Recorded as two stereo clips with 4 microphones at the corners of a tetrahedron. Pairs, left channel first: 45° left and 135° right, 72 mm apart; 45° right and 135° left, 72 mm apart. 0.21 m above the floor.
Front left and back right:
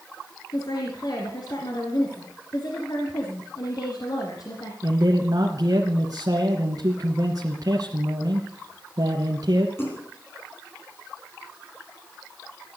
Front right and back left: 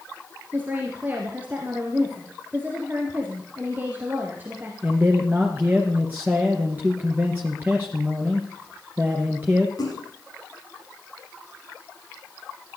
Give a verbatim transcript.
Miss Vrain declared that her stepmother was innocent, visited her in prison, and engaged a lawyer to defend her. And did it not give in its sad and too convincing testimony that Antip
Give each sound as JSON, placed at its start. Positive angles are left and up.
{"t": 0.5, "sound": "a woman speaking", "azimuth_deg": 70, "distance_m": 2.5}
{"t": 4.8, "sound": "a man speaking", "azimuth_deg": -160, "distance_m": 2.5}
{"t": 9.8, "sound": "a splash", "azimuth_deg": -15, "distance_m": 7.0}